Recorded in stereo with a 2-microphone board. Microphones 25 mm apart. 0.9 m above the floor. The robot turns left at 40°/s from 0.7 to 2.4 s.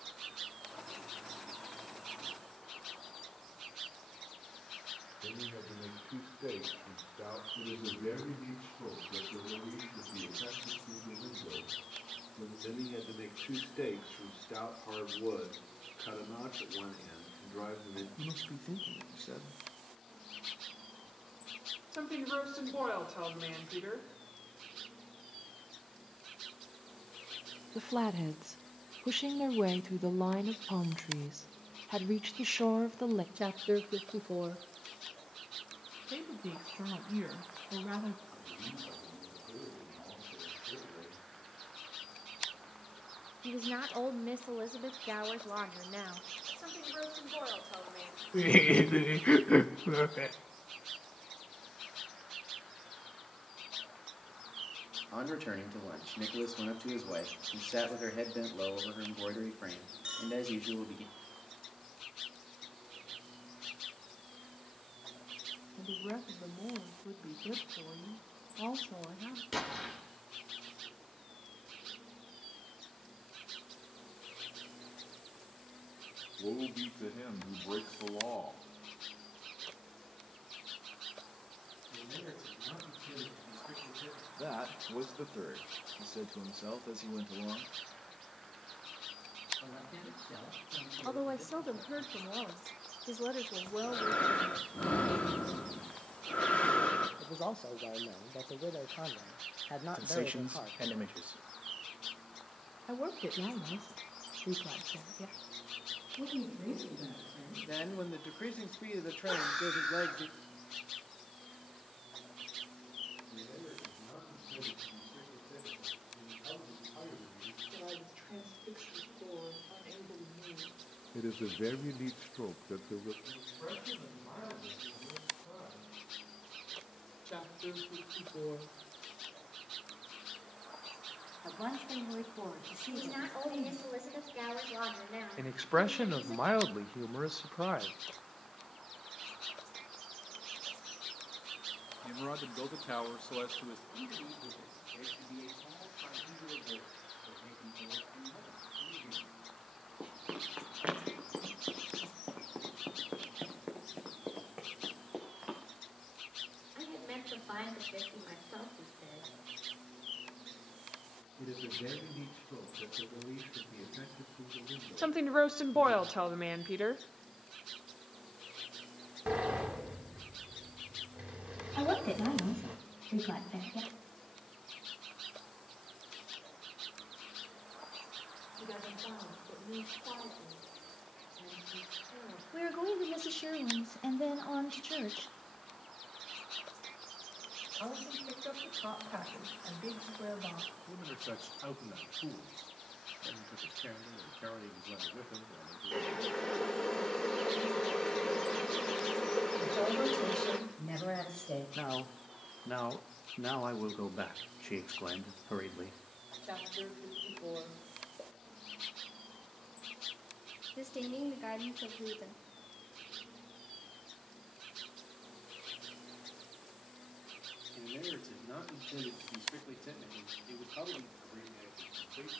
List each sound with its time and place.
5.2 s a man speaking: 80° right, 2.5 m
7.5 s a man speaking: 35° left (ahead or behind), 7.5 m
12.6 s a man speaking: 45° left (ahead or behind), 3 m
18.2 s a man speaking: 30° left (ahead or behind), 0.8 m
21.9 s a woman speaking: 25° right (ahead or behind), 3 m
27.8 s a woman speaking: 15° right (ahead or behind), 0.5 m
33.4 s a woman speaking: 45° right (ahead or behind), 0.6 m
36.1 s a woman speaking: 55° right (ahead or behind), 0.9 m
38.3 s a man speaking: 5° right (ahead or behind), 9 m
43.4 s a woman speaking: 60° right (ahead or behind), 0.7 m
46.6 s a woman speaking: 25° right (ahead or behind), 2.5 m
48.3 s laughter: 50° left (ahead or behind), 0.8 m
55.1 s a man speaking: 10° left (ahead or behind), 1.7 m
60.0 s a clink: 35° right (ahead or behind), 8.5 m
65.8 s a woman speaking: 45° left (ahead or behind), 1.3 m
69.5 s an explosion: 5° left (ahead or behind), 3 m
76.4 s a man speaking: 70° left (ahead or behind), 1.4 m
81.9 s a man speaking: 25° right (ahead or behind), 5 m
84.4 s a man speaking: 35° right (ahead or behind), 0.9 m
89.6 s a man speaking: 60° left (ahead or behind), 10 m
91.0 s a woman speaking: centre (ahead or behind), 0.9 m
93.7 s breathing: 80° left, 1.3 m
97.2 s a man speaking: 35° left (ahead or behind), 0.7 m
99.9 s a man speaking: 55° right (ahead or behind), 0.7 m
102.9 s a woman speaking: 5° right (ahead or behind), 0.7 m
106.2 s a woman speaking: 50° right (ahead or behind), 8 m
107.7 s a man speaking: 70° left (ahead or behind), 1.2 m
109.3 s a scream: centre (ahead or behind), 8 m
113.3 s a man speaking: 55° left (ahead or behind), 6.5 m
117.7 s a woman speaking: 40° right (ahead or behind), 3 m
121.1 s a man speaking: 40° left (ahead or behind), 0.6 m
123.2 s a man speaking: 15° left (ahead or behind), 8.5 m
127.2 s a woman speaking: 35° left (ahead or behind), 3 m
131.4 s a woman speaking: 45° right (ahead or behind), 1.9 m
132.9 s a woman speaking: 30° right (ahead or behind), 4 m
135.4 s a man speaking: 10° right (ahead or behind), 0.7 m
142.0 s a man speaking: 40° left (ahead or behind), 0.7 m
143.9 s a man speaking: 45° left (ahead or behind), 9 m
150.0 s running footsteps: 70° right (ahead or behind), 2.5 m; by 155.6 s 5° right (ahead or behind), 3 m
156.8 s a woman speaking: 50° right (ahead or behind), 3.5 m
161.4 s a man speaking: 75° left (ahead or behind), 9.5 m
165.0 s a woman speaking: 20° right (ahead or behind), 0.6 m
169.3 s a sliding door: 80° right, 2 m
171.8 s a woman speaking: 40° left (ahead or behind), 4.5 m
178.6 s a woman speaking: 75° left (ahead or behind), 3.5 m
182.5 s a woman speaking: 15° left (ahead or behind), 0.9 m
187.8 s a woman speaking: 75° right (ahead or behind), 3.5 m
190.9 s a man speaking: 5° left (ahead or behind), 1.2 m
195.9 s boiling: 20° left (ahead or behind), 2.5 m
199.6 s a woman speaking: 25° left (ahead or behind), 3.5 m
201.8 s a man speaking: 25° left (ahead or behind), 0.9 m
206.4 s a woman speaking: 85° right, 4 m
208.2 s a pop: 45° right (ahead or behind), 1.6 m
210.8 s a woman speaking: centre (ahead or behind), 1.6 m
217.8 s a man speaking: 25° left (ahead or behind), 2 m
221.2 s a man speaking: 45° right (ahead or behind), 8 m